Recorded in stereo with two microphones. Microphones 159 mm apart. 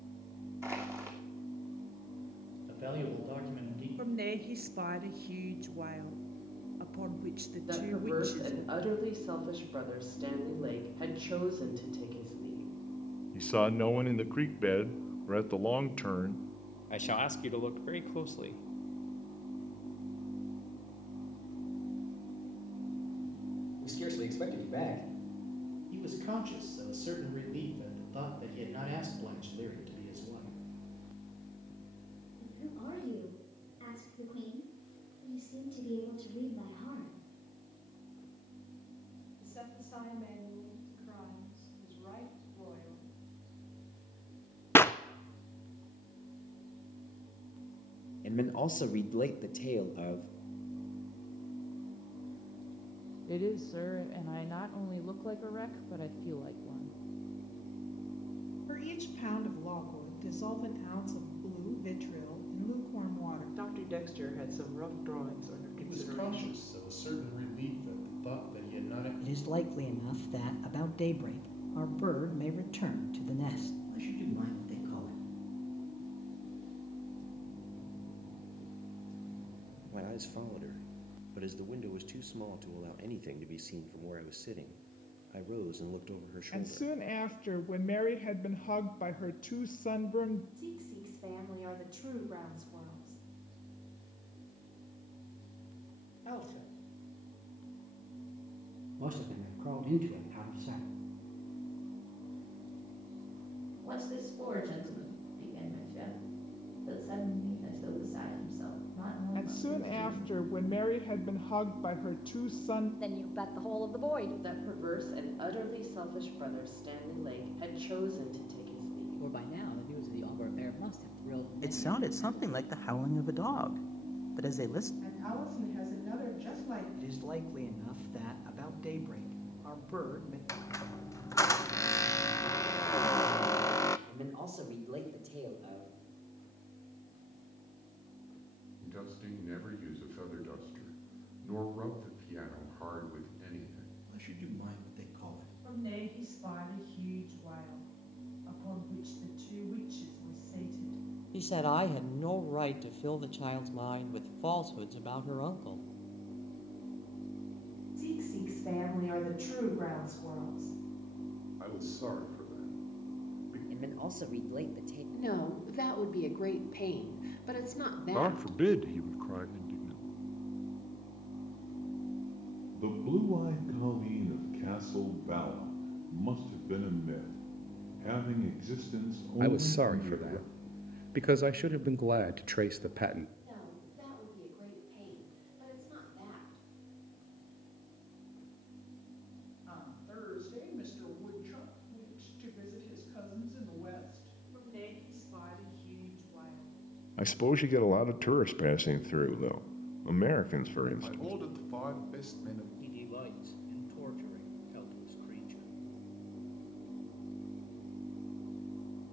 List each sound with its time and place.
0.6 s crushing: 20° right (ahead or behind), 3 m
2.7 s a man speaking: 75° right (ahead or behind), 5 m
4.0 s a woman speaking: 85° right, 1.0 m
7.7 s a woman speaking: 30° right (ahead or behind), 3 m
13.3 s a man speaking: 10° left (ahead or behind), 0.6 m
16.9 s a man speaking: 55° left (ahead or behind), 0.7 m
23.8 s a man speaking: 25° left (ahead or behind), 4 m
25.9 s a man speaking: 50° right (ahead or behind), 3 m
32.4 s a woman speaking: 35° left (ahead or behind), 9 m
39.4 s a woman speaking: 15° left (ahead or behind), 8 m
44.8 s a clap: 15° left (ahead or behind), 0.5 m
48.2 s a man speaking: 60° left (ahead or behind), 0.9 m
53.3 s a woman speaking: 25° left (ahead or behind), 0.5 m
58.7 s a woman speaking: 50° left (ahead or behind), 1.9 m
63.6 s a woman speaking: 10° right (ahead or behind), 2.5 m
65.8 s a man speaking: 40° left (ahead or behind), 4 m
69.2 s a man speaking: 40° left (ahead or behind), 1.2 m
73.9 s a man speaking: 70° right (ahead or behind), 3 m
79.9 s a man speaking: 70° right (ahead or behind), 1.0 m
86.5 s a woman speaking: 60° left (ahead or behind), 0.5 m
90.6 s a woman speaking: 30° right (ahead or behind), 3.5 m
96.2 s a man speaking: 45° left (ahead or behind), 2.5 m
99.0 s a man speaking: 55° right (ahead or behind), 1.6 m
103.8 s a woman speaking: 15° right (ahead or behind), 6.5 m
109.3 s a woman speaking: 30° left (ahead or behind), 0.6 m
113.0 s a woman speaking: 5° left (ahead or behind), 1.9 m
114.4 s a woman speaking: 30° right (ahead or behind), 3 m
119.2 s a man speaking: 75° left (ahead or behind), 1.0 m
121.6 s a man speaking: 20° left (ahead or behind), 0.7 m
125.0 s a woman speaking: centre (ahead or behind), 10 m
127.0 s a man speaking: 10° right (ahead or behind), 2 m
130.5 s a squeak: 20° left (ahead or behind), 0.6 m
134.1 s a man speaking: 40° right (ahead or behind), 3.5 m
138.8 s a man speaking: 15° right (ahead or behind), 3 m
144.1 s a man speaking: 80° right, 3 m
145.6 s a woman speaking: 25° right (ahead or behind), 8.5 m
151.3 s a man speaking: 40° left (ahead or behind), 0.9 m
158.0 s a woman speaking: 10° left (ahead or behind), 9 m
161.6 s a man speaking: 20° right (ahead or behind), 3.5 m
163.7 s a man speaking: 60° right (ahead or behind), 1.0 m
165.1 s a woman speaking: 70° left (ahead or behind), 1.5 m
168.1 s a man speaking: 5° right (ahead or behind), 0.6 m
172.8 s a man speaking: 55° right (ahead or behind), 1.2 m
179.4 s a man speaking: 75° right (ahead or behind), 0.6 m
183.4 s a woman speaking: 30° right (ahead or behind), 8 m
189.7 s a woman speaking: 10° left (ahead or behind), 9.5 m
194.5 s a woman speaking: 45° right (ahead or behind), 5.5 m
197.2 s a man speaking: 60° left (ahead or behind), 0.5 m
201.0 s a man speaking: 5° left (ahead or behind), 2.5 m
202.8 s a man speaking: 65° left (ahead or behind), 1.3 m